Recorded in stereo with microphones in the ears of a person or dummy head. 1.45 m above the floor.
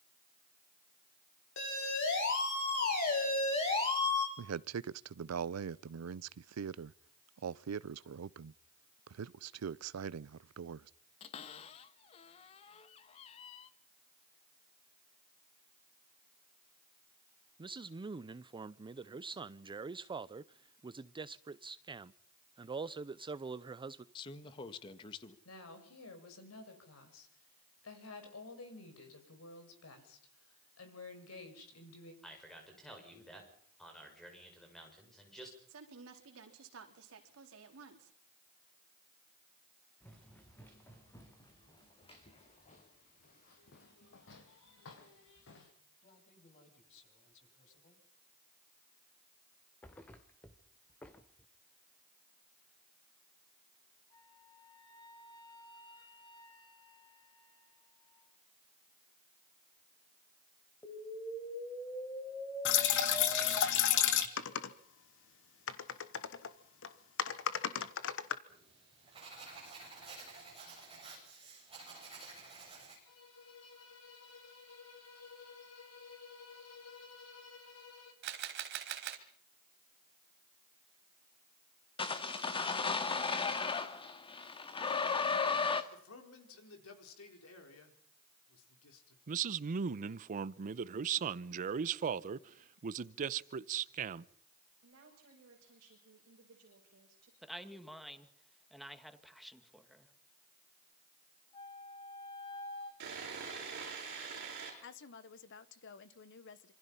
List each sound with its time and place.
1.6 s a siren: 70° left (ahead or behind), 4.5 m; by 4.3 s 15° left (ahead or behind), 3 m
4.4 s a man speaking: 85° right, 0.6 m
11.2 s a cupboard door: 35° left (ahead or behind), 1.3 m
17.6 s a man speaking: 25° right (ahead or behind), 0.6 m
24.1 s a man speaking: 30° left (ahead or behind), 1.8 m
25.4 s a woman speaking: 85° left, 5.5 m
32.2 s a man speaking: 5° left (ahead or behind), 6 m
35.7 s a woman speaking: 75° right (ahead or behind), 4 m
40.0 s running footsteps: 5° left (ahead or behind), 6 m; by 45.7 s 65° left (ahead or behind), 4.5 m
46.0 s a man speaking: 45° left (ahead or behind), 8 m
49.8 s a thud: 10° left (ahead or behind), 1.2 m
54.1 s a flute: 25° left (ahead or behind), 2.5 m
60.8 s an explosion: 10° left (ahead or behind), 3.5 m
62.6 s dripping: 60° left (ahead or behind), 1.5 m
64.4 s typing on a keyboard: 65° left (ahead or behind), 1.2 m
68.5 s writing: 30° right (ahead or behind), 8.5 m
73.0 s a violin: 75° left (ahead or behind), 3 m
78.2 s a camera shutter: 55° right (ahead or behind), 2.5 m
82.0 s sawing: 25° left (ahead or behind), 1.4 m
85.9 s a man speaking: 80° left, 4.5 m
89.3 s a man speaking: 45° right (ahead or behind), 0.8 m
94.8 s a woman speaking: 60° right (ahead or behind), 6 m
97.4 s a woman speaking: centre (ahead or behind), 2 m
101.5 s a flute: 30° left (ahead or behind), 5 m
103.0 s sawing: 55° right (ahead or behind), 9 m
104.8 s a woman speaking: 60° left (ahead or behind), 1.3 m